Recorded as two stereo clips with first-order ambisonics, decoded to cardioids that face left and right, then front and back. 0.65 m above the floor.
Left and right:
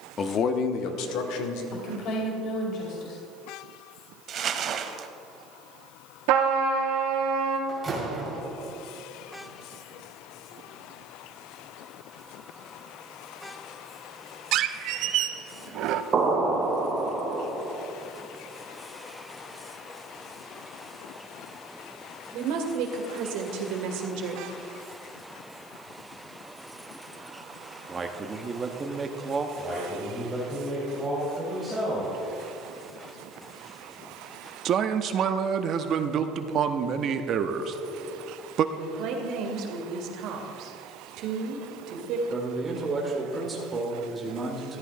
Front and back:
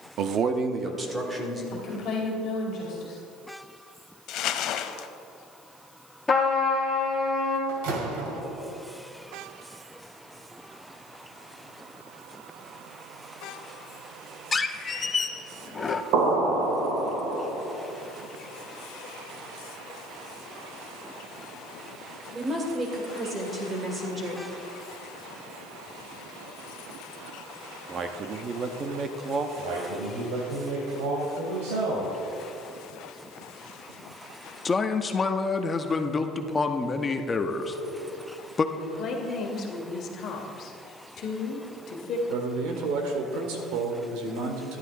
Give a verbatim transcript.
avoiding the obstructions, and complain of no injustice. We must make a present to the messenger. Why couldn't he let them make cloth? Why couldn't he let them make cloth for themselves? Science, my lad, has been built upon many errors. But playthings were these tops, two to fifty. And the intellectual principle is united to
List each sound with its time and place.
0.2 s a man speaking: 155° left, 0.7 m; by 1.6 s 100° left, 1.8 m
1.7 s a woman speaking: 50° left, 2.5 m
4.3 s crumpling: 35° right, 0.7 m
6.3 s a trumpet: 85° right, 2.5 m
7.7 s a door slam: 165° right, 2 m
14.5 s a squeak: 70° right, 0.6 m
16.1 s an explosion: 155° right, 2 m
22.3 s a woman speaking: 105° right, 2 m
27.9 s a man speaking: 145° right, 0.8 m
29.6 s a man speaking: 175° right, 3 m
34.6 s a man speaking: 65° right, 0.6 m
38.8 s a woman speaking: 55° right, 2.0 m
42.3 s a man speaking: 165° right, 1.9 m